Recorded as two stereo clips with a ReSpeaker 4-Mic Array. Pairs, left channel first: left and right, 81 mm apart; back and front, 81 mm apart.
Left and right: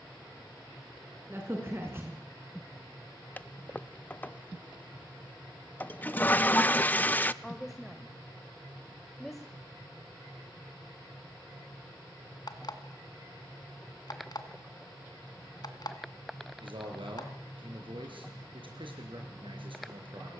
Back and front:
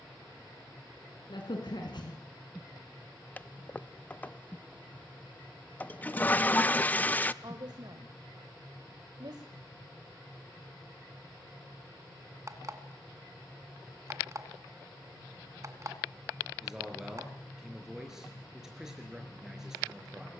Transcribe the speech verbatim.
La toccata. August ninth. Miss Zarwell, in a voice which Kristen recognizes from a prior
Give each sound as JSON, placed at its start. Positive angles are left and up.
{"t": 1.3, "sound": "a crack", "azimuth_deg": -150, "distance_m": 5.0}
{"t": 3.4, "sound": "a toilet flushing", "azimuth_deg": 135, "distance_m": 0.6}
{"t": 7.4, "sound": "a woman speaking", "azimuth_deg": 0, "distance_m": 2.0}
{"t": 12.5, "sound": "an alarm clock", "azimuth_deg": 55, "distance_m": 2.0}
{"t": 16.6, "sound": "a man speaking", "azimuth_deg": -85, "distance_m": 7.0}